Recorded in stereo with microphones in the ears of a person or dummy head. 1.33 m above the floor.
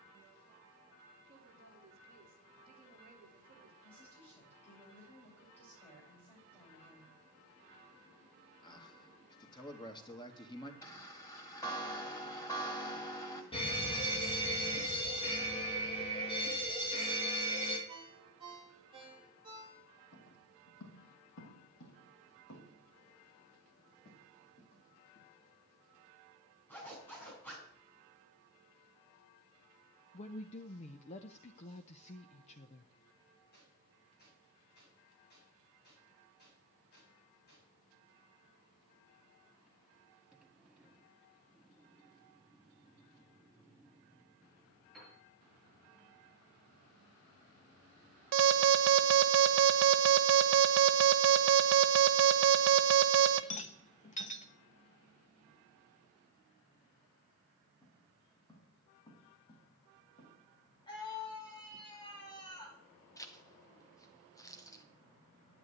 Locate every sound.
1.3 s a woman speaking: 40° right (ahead or behind), 3 m
3.8 s a woman speaking: 10° left (ahead or behind), 8 m
8.6 s a man speaking: 25° left (ahead or behind), 1.9 m
10.8 s a chime: 15° left (ahead or behind), 2 m
13.5 s a fire alarm: 30° left (ahead or behind), 3 m
17.9 s a ringtone: 25° right (ahead or behind), 4 m
20.1 s footsteps: 60° left (ahead or behind), 3 m; by 25.2 s 40° left (ahead or behind), 7 m
26.7 s a zipper: 5° left (ahead or behind), 6 m
30.1 s a woman speaking: 35° left (ahead or behind), 0.7 m
33.5 s a gunshot: 50° left (ahead or behind), 6 m
40.3 s a sliding door: centre (ahead or behind), 2 m
44.9 s a piano: centre (ahead or behind), 7 m
48.3 s an alarm: 65° right (ahead or behind), 0.8 m
53.5 s a rattle: 35° left (ahead or behind), 1.0 m
57.8 s footsteps: 10° left (ahead or behind), 4 m; by 61.9 s 55° left (ahead or behind), 4 m
60.9 s a scream: 20° left (ahead or behind), 4.5 m
63.2 s a zipper: 15° left (ahead or behind), 1.1 m